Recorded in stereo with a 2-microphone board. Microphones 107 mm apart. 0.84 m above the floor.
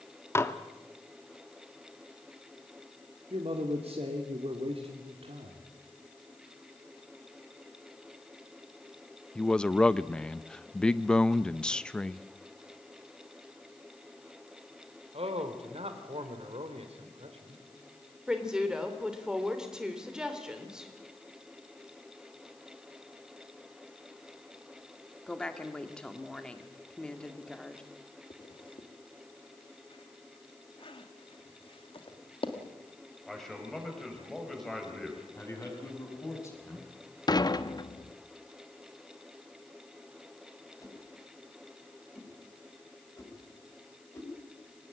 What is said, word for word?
Your mother would say you were wasting your time. He was a rugged man, big-boned and straight. Oh, do not form an erroneous impression. Prince Udo put forward two suggestions. Go back and wait until morning, commanded the guard. I shall love it as long as I live. Have you had good reports of him?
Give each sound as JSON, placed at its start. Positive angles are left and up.
{"t": 0.3, "sound": "dishes clattering", "side_deg": 25, "distance_m": 1.0}
{"t": 3.3, "sound": "a man speaking", "side_deg": -70, "distance_m": 2.5}
{"t": 9.3, "sound": "a man speaking", "side_deg": 10, "distance_m": 0.6}
{"t": 15.1, "sound": "a man speaking", "side_deg": -75, "distance_m": 3.0}
{"t": 18.3, "sound": "a woman speaking", "side_deg": -5, "distance_m": 3.0}
{"t": 25.3, "sound": "a woman speaking", "side_deg": 10, "distance_m": 2.0}
{"t": 28.3, "sound": "a zipper", "side_deg": 55, "distance_m": 1.9}
{"t": 33.3, "sound": "a man speaking", "side_deg": 0, "distance_m": 5.0}
{"t": 35.4, "sound": "a man speaking", "side_deg": 25, "distance_m": 6.0}
{"t": 37.3, "sound": "dishes clattering", "side_deg": 40, "distance_m": 0.8}
{"t": 40.8, "sound": "a whoosh", "side_deg": 30, "distance_m": 5.0}